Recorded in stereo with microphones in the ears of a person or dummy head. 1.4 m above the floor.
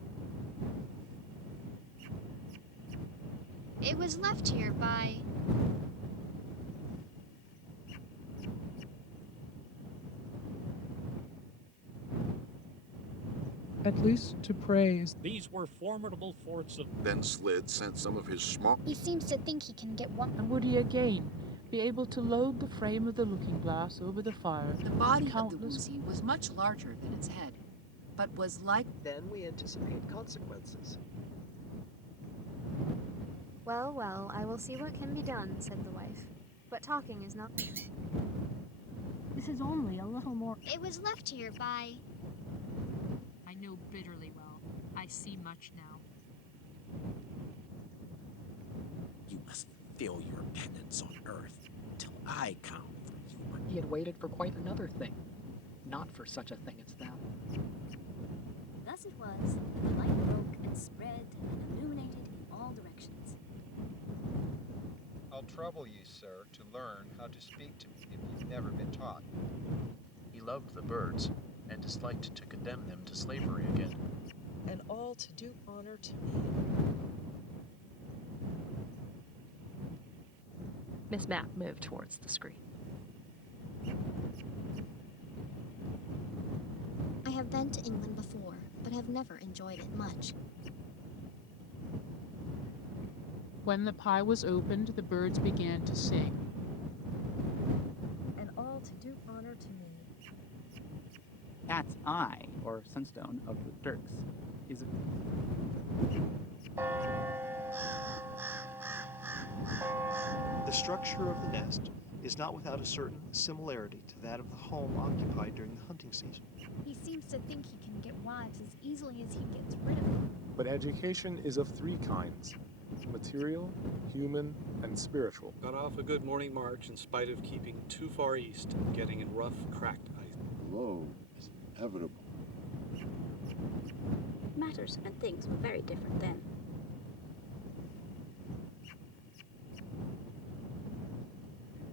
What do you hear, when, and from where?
3.8 s a woman speaking: 65° right (ahead or behind)
13.8 s a woman speaking: 40° left (ahead or behind)
15.2 s a man speaking: 40° right (ahead or behind)
17.0 s a man speaking: 70° right (ahead or behind)
18.9 s a woman speaking: 25° right (ahead or behind)
20.4 s a woman speaking: 25° right (ahead or behind)
24.9 s a woman speaking: 80° right
29.0 s a man speaking: 20° left (ahead or behind)
33.7 s a woman speaking: 15° right (ahead or behind)
37.6 s a clunk: 10° right (ahead or behind)
39.4 s a woman speaking: 15° left (ahead or behind)
40.7 s a woman speaking: 65° left (ahead or behind)
43.5 s a woman speaking: 50° left (ahead or behind)
49.3 s a woman speaking: 85° left
53.7 s a man speaking: 5° left (ahead or behind)
58.8 s a woman speaking: 70° left (ahead or behind)
65.3 s a man speaking: centre (ahead or behind)
70.3 s a man speaking: centre (ahead or behind)
74.7 s a woman speaking: 45° left (ahead or behind)
81.1 s a woman speaking: 5° right (ahead or behind)
87.2 s a woman speaking: 65° left (ahead or behind)
93.7 s a woman speaking: 70° left (ahead or behind)
98.4 s a woman speaking: 70° left (ahead or behind)
101.7 s a man speaking: 10° left (ahead or behind)
106.8 s a bell: 15° right (ahead or behind)
110.7 s a man speaking: 15° left (ahead or behind)
116.8 s a woman speaking: 80° left
120.6 s a man speaking: 20° right (ahead or behind)
125.6 s a man speaking: 50° right (ahead or behind)
130.5 s a man speaking: 35° right (ahead or behind)
134.6 s a woman speaking: 60° left (ahead or behind)